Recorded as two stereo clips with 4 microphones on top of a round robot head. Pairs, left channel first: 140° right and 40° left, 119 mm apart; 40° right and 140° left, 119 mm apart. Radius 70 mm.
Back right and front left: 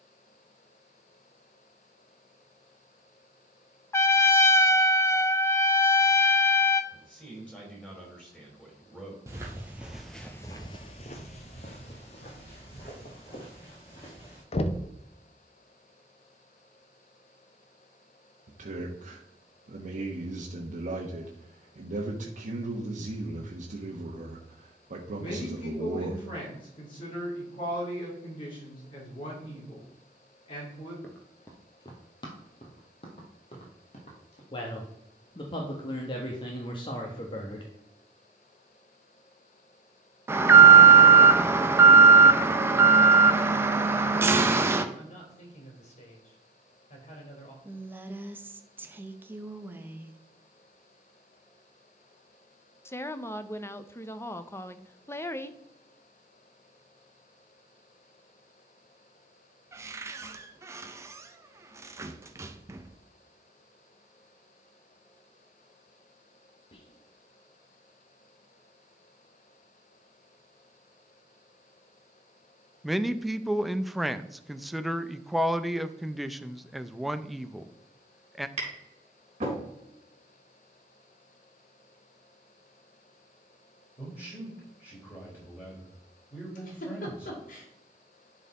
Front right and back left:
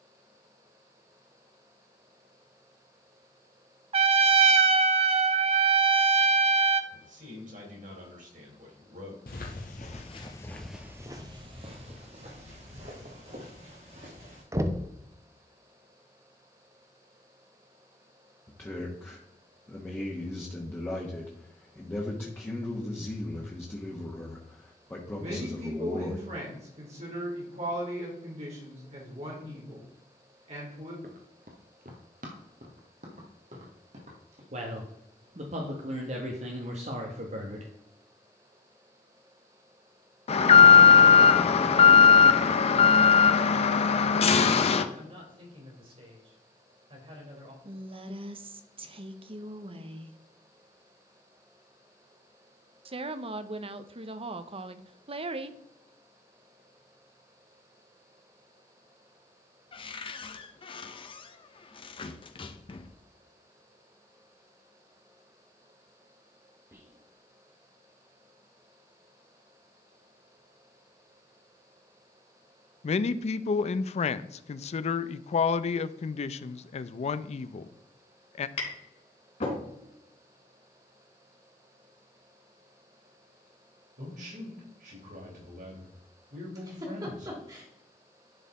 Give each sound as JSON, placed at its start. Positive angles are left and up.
{"t": 3.9, "sound": "a trumpet", "azimuth_deg": 155, "distance_m": 0.7}
{"t": 6.9, "sound": "a man speaking", "azimuth_deg": 135, "distance_m": 4.0}
{"t": 9.3, "sound": "footsteps", "azimuth_deg": -30, "distance_m": 1.7}
{"t": 14.5, "sound": "knocking", "azimuth_deg": -160, "distance_m": 0.7}
{"t": 18.5, "sound": "a man speaking", "azimuth_deg": 35, "distance_m": 1.2}
{"t": 25.2, "sound": "a man speaking", "azimuth_deg": 170, "distance_m": 3.0}
{"t": 31.0, "sound": "running footsteps", "azimuth_deg": 140, "distance_m": 1.2}
{"t": 34.5, "sound": "a man speaking", "azimuth_deg": 170, "distance_m": 1.1}
{"t": 40.3, "sound": "an alarm", "azimuth_deg": -30, "distance_m": 0.8}
{"t": 45.0, "sound": "a man speaking", "azimuth_deg": -175, "distance_m": 3.5}
{"t": 47.6, "sound": "a woman speaking", "azimuth_deg": 110, "distance_m": 1.0}
{"t": 52.9, "sound": "a woman speaking", "azimuth_deg": 155, "distance_m": 0.6}
{"t": 59.7, "sound": "a cupboard door", "azimuth_deg": -20, "distance_m": 0.8}
{"t": 66.7, "sound": "whispering", "azimuth_deg": -155, "distance_m": 1.0}
{"t": 72.8, "sound": "a man speaking", "azimuth_deg": -50, "distance_m": 0.5}
{"t": 78.6, "sound": "tapping", "azimuth_deg": 0, "distance_m": 3.5}
{"t": 84.0, "sound": "a man speaking", "azimuth_deg": 145, "distance_m": 4.0}
{"t": 86.5, "sound": "a giggle", "azimuth_deg": -155, "distance_m": 2.0}